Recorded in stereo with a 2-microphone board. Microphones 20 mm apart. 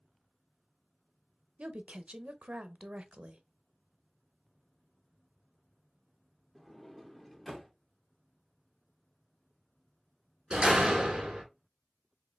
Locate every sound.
1.6 s a woman speaking: 85° right, 0.7 m
6.5 s a sliding door: 10° left (ahead or behind), 0.8 m
10.5 s a door slam: 55° right (ahead or behind), 2.5 m